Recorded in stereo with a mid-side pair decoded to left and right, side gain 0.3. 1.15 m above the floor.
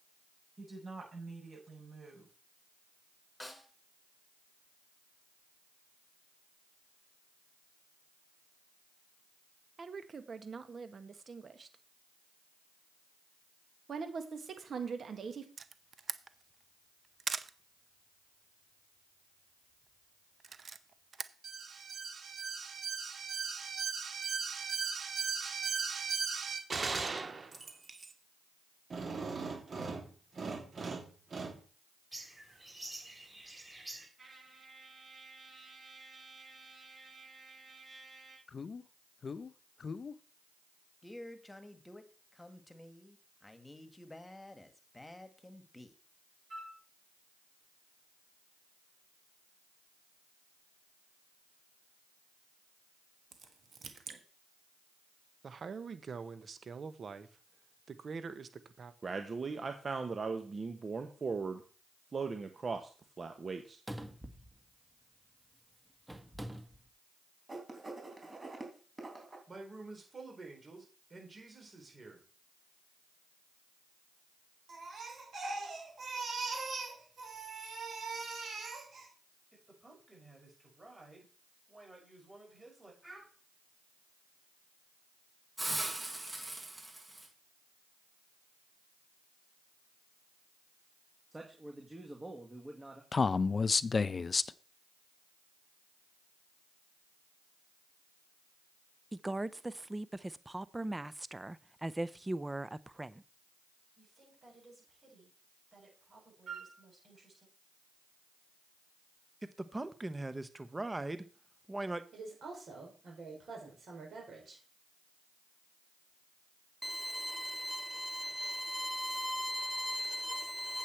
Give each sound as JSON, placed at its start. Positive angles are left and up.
{"t": 0.6, "sound": "a woman speaking", "azimuth_deg": -45, "distance_m": 7.5}
{"t": 3.4, "sound": "a snare drum", "azimuth_deg": 15, "distance_m": 2.5}
{"t": 9.8, "sound": "a woman speaking", "azimuth_deg": -50, "distance_m": 1.3}
{"t": 13.9, "sound": "a woman speaking", "azimuth_deg": -65, "distance_m": 1.8}
{"t": 15.6, "sound": "a camera shutter", "azimuth_deg": -55, "distance_m": 0.7}
{"t": 21.4, "sound": "an alarm", "azimuth_deg": -65, "distance_m": 1.8}
{"t": 26.7, "sound": "a gunshot", "azimuth_deg": -45, "distance_m": 1.5}
{"t": 28.9, "sound": "a drill", "azimuth_deg": -55, "distance_m": 3.0}
{"t": 32.1, "sound": "a bird", "azimuth_deg": -15, "distance_m": 4.0}
{"t": 34.2, "sound": "a trumpet", "azimuth_deg": -40, "distance_m": 7.5}
{"t": 38.5, "sound": "a man speaking", "azimuth_deg": 50, "distance_m": 0.7}
{"t": 41.0, "sound": "a man speaking", "azimuth_deg": 15, "distance_m": 1.7}
{"t": 46.5, "sound": "a flute", "azimuth_deg": -40, "distance_m": 2.0}
{"t": 53.3, "sound": "a crack", "azimuth_deg": -65, "distance_m": 1.4}
{"t": 55.4, "sound": "a man speaking", "azimuth_deg": -60, "distance_m": 1.0}
{"t": 59.0, "sound": "a man speaking", "azimuth_deg": -45, "distance_m": 1.1}
{"t": 63.9, "sound": "a cupboard door", "azimuth_deg": -10, "distance_m": 1.5}
{"t": 67.5, "sound": "writing", "azimuth_deg": -30, "distance_m": 3.5}
{"t": 69.5, "sound": "a man speaking", "azimuth_deg": -45, "distance_m": 4.5}
{"t": 74.7, "sound": "a baby crying", "azimuth_deg": -60, "distance_m": 4.0}
{"t": 79.5, "sound": "a man speaking", "azimuth_deg": -25, "distance_m": 6.0}
{"t": 83.0, "sound": "a child speaking", "azimuth_deg": -5, "distance_m": 6.0}
{"t": 85.6, "sound": "a hiss", "azimuth_deg": -20, "distance_m": 6.5}
{"t": 91.3, "sound": "a man speaking", "azimuth_deg": -20, "distance_m": 1.8}
{"t": 93.1, "sound": "a man speaking", "azimuth_deg": 45, "distance_m": 0.5}
{"t": 99.1, "sound": "a woman speaking", "azimuth_deg": -20, "distance_m": 0.6}
{"t": 104.0, "sound": "a woman speaking", "azimuth_deg": -40, "distance_m": 8.0}
{"t": 106.5, "sound": "a flute", "azimuth_deg": -55, "distance_m": 5.0}
{"t": 109.4, "sound": "a man speaking", "azimuth_deg": -25, "distance_m": 1.0}
{"t": 112.1, "sound": "a woman speaking", "azimuth_deg": -60, "distance_m": 5.0}
{"t": 116.8, "sound": "a violin", "azimuth_deg": 5, "distance_m": 0.7}